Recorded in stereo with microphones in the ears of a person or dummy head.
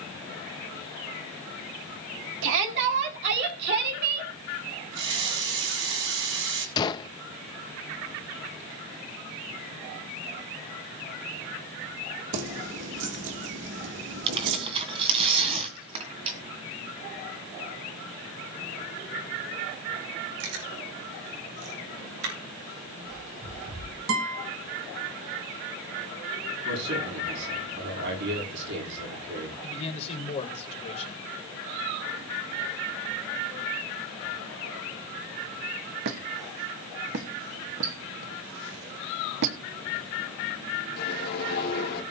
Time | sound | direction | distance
2.4 | a shout | 75° right (ahead or behind) | 2 m
4.9 | a running tap | 65° right (ahead or behind) | 2.5 m
6.8 | a gunshot | 25° left (ahead or behind) | 0.6 m
12.3 | keys jangling | 70° right (ahead or behind) | 2 m
14.3 | tearing paper | 35° right (ahead or behind) | 2.5 m
20.4 | chewing | 65° right (ahead or behind) | 5.5 m
24.1 | a guitar | 75° right (ahead or behind) | 6.5 m
26.6 | a man speaking | 70° right (ahead or behind) | 8.5 m
29.6 | a man speaking | 35° left (ahead or behind) | 4 m
36.0 | a squeak | 60° right (ahead or behind) | 1.0 m
41.0 | a whoosh | 55° left (ahead or behind) | 2 m